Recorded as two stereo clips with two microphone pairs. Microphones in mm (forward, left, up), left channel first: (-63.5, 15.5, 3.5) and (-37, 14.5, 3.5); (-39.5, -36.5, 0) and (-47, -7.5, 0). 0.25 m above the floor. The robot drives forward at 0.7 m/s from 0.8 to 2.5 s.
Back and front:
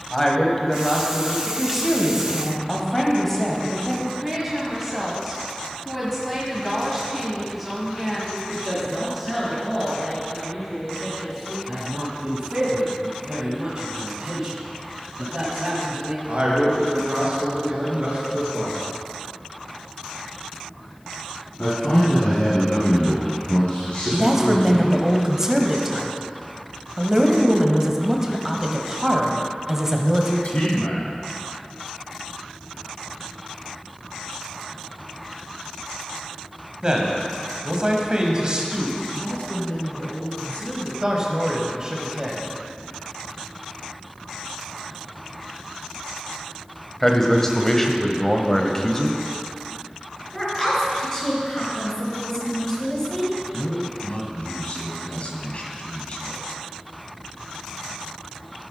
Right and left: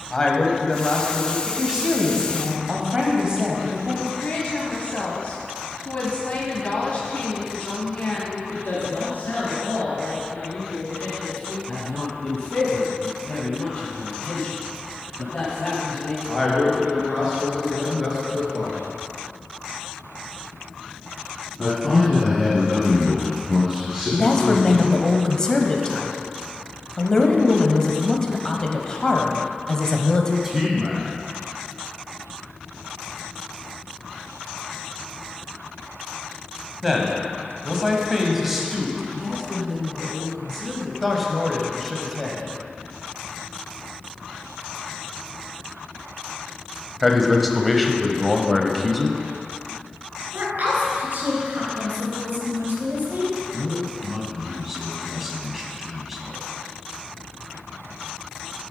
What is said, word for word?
I wrote to them last week. If you're serious, I'll friend yourself. The creation of themselves, who had slain a Gaulish king with his own hand. It does not sound at all like a leader has not been favored very much of attention. But that's actually. I wrote to them last week and that's the point. I find that I have another book more specific. That's for men of the old conservative type. A learned woman was as much an object of horror as is a military team man. Then, was I fain to stoop? Darsh nodded and shook his head. Had his exclamation been drawn by an accuser?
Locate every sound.
0.1 s a man speaking: 125° right, 1.4 m; by 1.4 s 140° right, 1.6 m
1.5 s a woman speaking: 60° left, 1.6 m; by 3.9 s 120° left, 1.6 m
4.0 s a woman speaking: 95° right, 1.4 m
8.5 s a woman speaking: 85° right, 2.5 m
11.7 s a man speaking: 45° right, 2 m
16.3 s a man speaking: 20° left, 3 m
21.6 s a man speaking: 170° right, 3 m
24.1 s a woman speaking: 55° right, 1.0 m
30.4 s a man speaking: 175° right, 1.7 m
36.8 s a man speaking: 25° left, 1.3 m
39.1 s a woman speaking: 160° right, 3 m
41.0 s a man speaking: 5° left, 1.1 m
47.0 s a man speaking: 160° right, 0.9 m
50.3 s a woman speaking: 110° left, 3 m
53.5 s a man speaking: 175° right, 1.5 m